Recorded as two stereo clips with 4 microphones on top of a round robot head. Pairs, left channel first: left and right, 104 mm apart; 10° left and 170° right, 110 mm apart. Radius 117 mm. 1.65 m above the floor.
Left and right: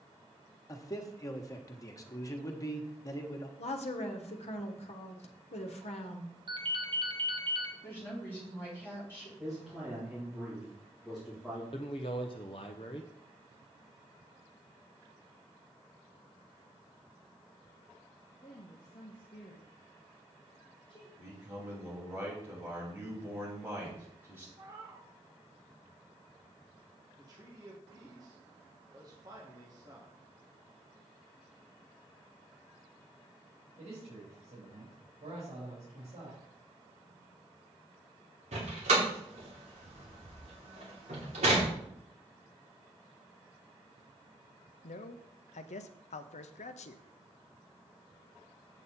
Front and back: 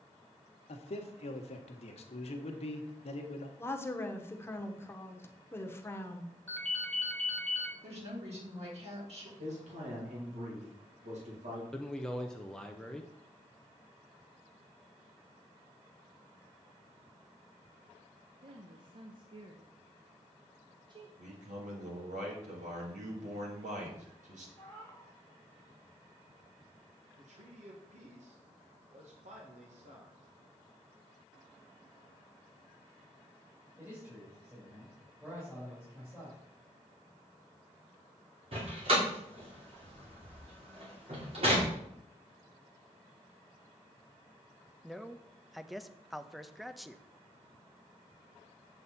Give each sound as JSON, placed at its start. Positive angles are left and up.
{"t": 0.7, "sound": "a man speaking", "azimuth_deg": 35, "distance_m": 1.2}
{"t": 3.6, "sound": "a woman speaking", "azimuth_deg": 75, "distance_m": 1.1}
{"t": 6.5, "sound": "a ringtone", "azimuth_deg": -70, "distance_m": 0.6}
{"t": 7.8, "sound": "a woman speaking", "azimuth_deg": 160, "distance_m": 4.0}
{"t": 9.4, "sound": "a man speaking", "azimuth_deg": 180, "distance_m": 3.0}
{"t": 11.7, "sound": "a man speaking", "azimuth_deg": 90, "distance_m": 0.6}
{"t": 18.4, "sound": "a woman speaking", "azimuth_deg": 145, "distance_m": 0.9}
{"t": 21.2, "sound": "a man speaking", "azimuth_deg": -165, "distance_m": 3.0}
{"t": 24.6, "sound": "a cat meowing", "azimuth_deg": -60, "distance_m": 0.9}
{"t": 27.2, "sound": "a man speaking", "azimuth_deg": -150, "distance_m": 1.8}
{"t": 33.8, "sound": "a man speaking", "azimuth_deg": -100, "distance_m": 4.0}
{"t": 38.5, "sound": "a door slam", "azimuth_deg": -125, "distance_m": 2.5}
{"t": 44.8, "sound": "a man speaking", "azimuth_deg": 100, "distance_m": 0.6}